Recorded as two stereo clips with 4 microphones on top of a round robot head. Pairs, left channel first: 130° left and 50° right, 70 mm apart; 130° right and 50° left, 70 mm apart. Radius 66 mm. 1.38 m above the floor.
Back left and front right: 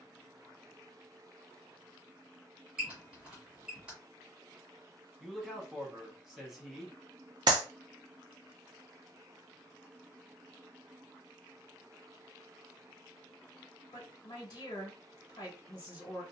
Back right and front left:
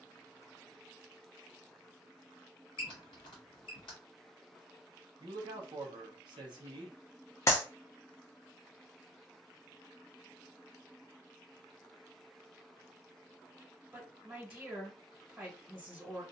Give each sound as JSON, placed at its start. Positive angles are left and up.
{"t": 2.8, "sound": "a squeak", "azimuth_deg": -130, "distance_m": 1.6}
{"t": 5.2, "sound": "a man speaking", "azimuth_deg": 35, "distance_m": 1.0}
{"t": 7.5, "sound": "a clap", "azimuth_deg": -80, "distance_m": 0.5}
{"t": 13.9, "sound": "a woman speaking", "azimuth_deg": 130, "distance_m": 1.7}